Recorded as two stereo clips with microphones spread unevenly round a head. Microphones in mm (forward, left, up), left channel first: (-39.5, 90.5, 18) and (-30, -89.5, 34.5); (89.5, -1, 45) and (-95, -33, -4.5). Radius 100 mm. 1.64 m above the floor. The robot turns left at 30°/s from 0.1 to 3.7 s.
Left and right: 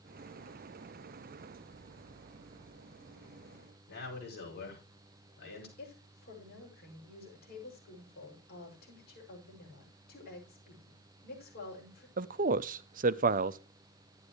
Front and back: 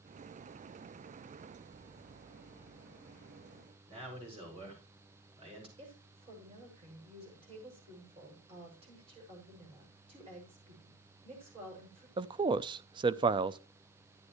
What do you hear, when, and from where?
3.9 s a man speaking: 125° left, 6 m
5.8 s a woman speaking: 125° left, 6.5 m
12.2 s a man speaking: 95° right, 0.5 m